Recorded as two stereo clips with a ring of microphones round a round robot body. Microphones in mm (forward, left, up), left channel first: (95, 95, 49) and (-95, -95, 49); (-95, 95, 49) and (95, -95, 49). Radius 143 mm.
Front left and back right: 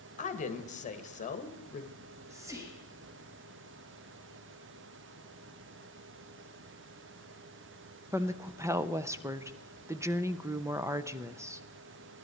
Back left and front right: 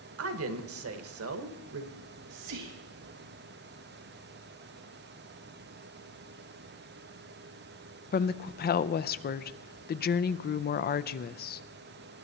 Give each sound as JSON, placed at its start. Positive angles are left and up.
{"t": 0.2, "sound": "a woman speaking", "azimuth_deg": -15, "distance_m": 1.3}
{"t": 2.0, "sound": "whispering", "azimuth_deg": -55, "distance_m": 1.5}
{"t": 8.1, "sound": "a woman speaking", "azimuth_deg": 150, "distance_m": 0.5}